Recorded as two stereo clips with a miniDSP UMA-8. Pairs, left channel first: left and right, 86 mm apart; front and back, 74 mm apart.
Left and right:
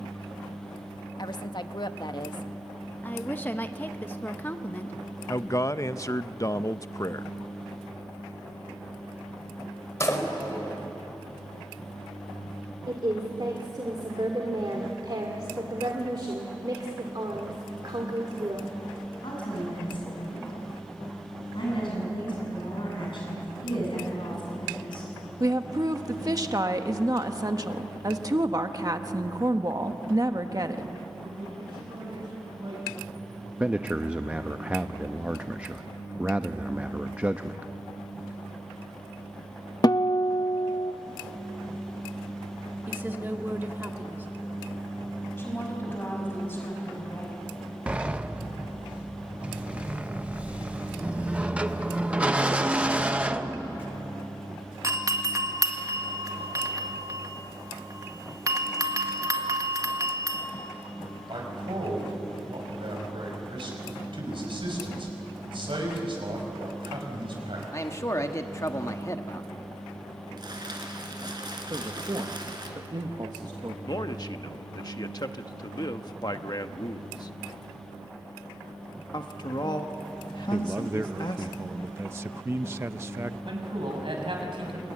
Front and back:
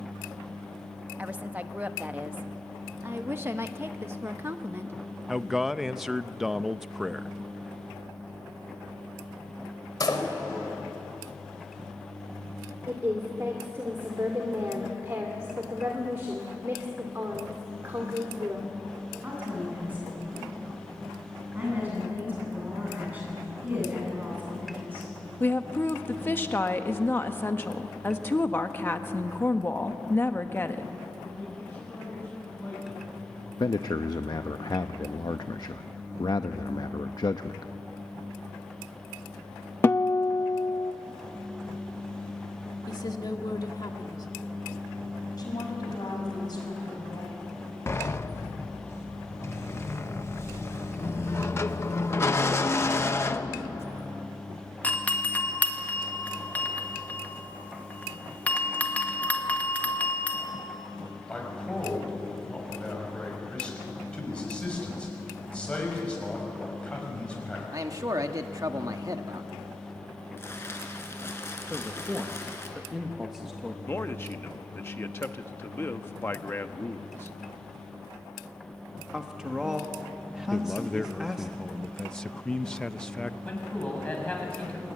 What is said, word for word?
Ever since I grew up, that is. I wish I might take this for a compliment. How God answered Donald's prayer. It is thanks to the suburban land of Paris that the revolution, mixed with olives, conquered Europe. How can you answer? I imagine things with the more action. He is at We have proved the fish diet is not essential, as two of our cats in Cornwall never get it. Expenditure is a matter of habit in large measure, rather than a matter of judgment. He says no word of happiness. She wanted to draw the instrument. I am sure I did trouble my head about it. Her reform, her impulses toward. Nor did she know that she attempted to live by grand rules. After all, they love their earthly home with that supreme satisfaction. When cool and have a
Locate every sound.
1.2 s a woman speaking: 115° left, 0.8 m
3.0 s a woman speaking: 145° left, 1.1 m
5.3 s a man speaking: 100° left, 0.5 m
10.0 s a door slam: 35° left, 3.5 m
12.9 s a woman speaking: 120° right, 2 m
19.2 s a woman speaking: 115° left, 9 m
25.4 s a woman speaking: 55° right, 1.3 m
31.2 s a man speaking: 60° right, 7.5 m
33.6 s a man speaking: 15° right, 0.6 m
39.8 s a guitar: 55° left, 0.6 m
42.9 s a woman speaking: 25° right, 2.0 m
45.4 s a woman speaking: 25° left, 5.5 m
47.9 s a sliding door: 20° right, 0.7 m
54.8 s a doorbell: 60° right, 1.9 m
61.3 s a man speaking: 75° right, 5 m
67.7 s a man speaking: 145° left, 1.2 m
70.4 s crumpling: 55° right, 3.5 m
71.7 s a man speaking: 95° right, 1.3 m
73.8 s a man speaking: 55° left, 1.0 m
79.1 s a man speaking: 100° left, 1.4 m
80.5 s a man speaking: 75° right, 0.6 m
83.5 s a man speaking: 75° right, 6 m